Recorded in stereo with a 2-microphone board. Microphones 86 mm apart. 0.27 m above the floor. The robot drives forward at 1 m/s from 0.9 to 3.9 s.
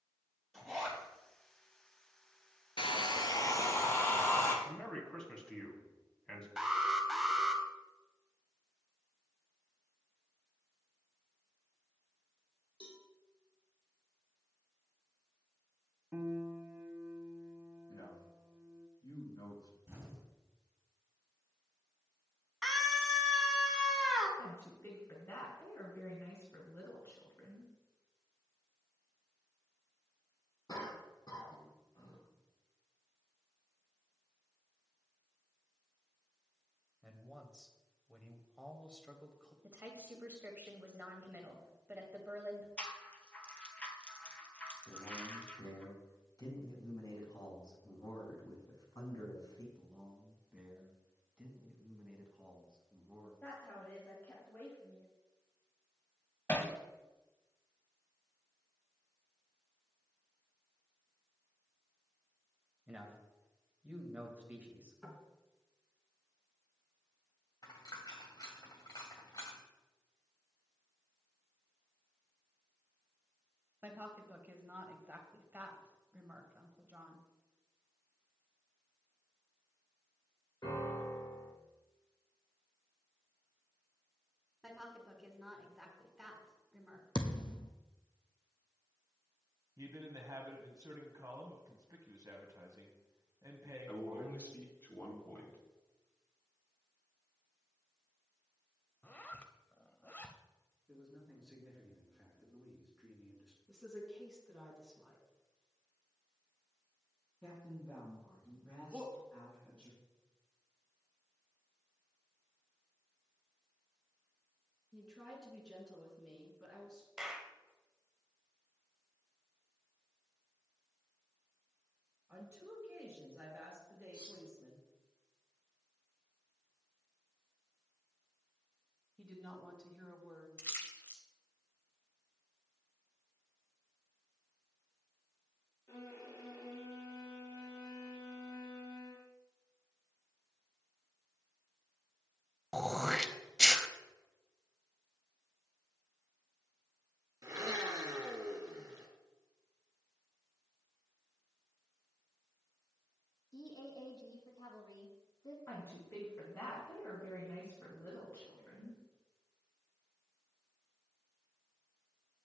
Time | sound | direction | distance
0.5 | a zipper | 5° left (ahead or behind) | 4 m
2.8 | a hair dryer | 85° left | 0.6 m
4.7 | a man speaking | 10° left (ahead or behind) | 1.8 m
6.6 | an alarm | 5° right (ahead or behind) | 1.0 m
12.8 | a cowbell | 80° left | 3 m
16.1 | a piano | 15° right (ahead or behind) | 0.7 m
17.9 | a man speaking | 65° left (ahead or behind) | 3.5 m
19.9 | an explosion | 30° right (ahead or behind) | 2.0 m
22.6 | a scream | centre (ahead or behind) | 2.5 m
24.4 | a woman speaking | 30° left (ahead or behind) | 1.9 m
30.7 | a cough | 50° left (ahead or behind) | 3 m
37.0 | a man speaking | 10° left (ahead or behind) | 1.0 m
39.6 | a woman speaking | 25° right (ahead or behind) | 1.4 m
42.8 | a rattle | 15° left (ahead or behind) | 1.0 m
44.9 | a man speaking | 50° left (ahead or behind) | 3 m
49.8 | a man speaking | 10° right (ahead or behind) | 1.8 m
53.4 | a woman speaking | 30° left (ahead or behind) | 1.8 m
56.5 | hammering | 25° left (ahead or behind) | 0.7 m
62.9 | a man speaking | 15° right (ahead or behind) | 1.4 m
65.0 | knocking | centre (ahead or behind) | 2.5 m
67.6 | a dropped coin | 50° left (ahead or behind) | 1.9 m
73.8 | a woman speaking | 20° right (ahead or behind) | 1.1 m
80.6 | a piano | 50° left (ahead or behind) | 3.5 m
84.6 | a woman speaking | 5° right (ahead or behind) | 1.6 m
87.2 | a thud | 65° left (ahead or behind) | 0.8 m
89.8 | a man speaking | 45° right (ahead or behind) | 1.8 m
93.9 | a man speaking | 20° left (ahead or behind) | 3 m
99.0 | a zipper | 20° left (ahead or behind) | 0.6 m
100.9 | a man speaking | 5° left (ahead or behind) | 4 m
103.7 | a woman speaking | centre (ahead or behind) | 3 m
107.4 | a man speaking | 15° left (ahead or behind) | 3.5 m
108.9 | a shout | 20° right (ahead or behind) | 1.5 m
114.9 | a woman speaking | centre (ahead or behind) | 3 m
117.2 | a clap | 5° right (ahead or behind) | 0.7 m
122.3 | a woman speaking | 20° right (ahead or behind) | 3.5 m
124.1 | cutlery clinking | 60° left (ahead or behind) | 1.6 m
129.2 | a woman speaking | 10° left (ahead or behind) | 1.6 m
130.6 | a splash | 20° left (ahead or behind) | 0.8 m
135.9 | a violin | 40° left (ahead or behind) | 3.5 m
142.7 | throat clearing | 5° left (ahead or behind) | 0.5 m
147.4 | a blender | 40° right (ahead or behind) | 2.5 m
153.5 | a woman speaking | 65° left (ahead or behind) | 3 m
155.7 | a woman speaking | 30° left (ahead or behind) | 2.5 m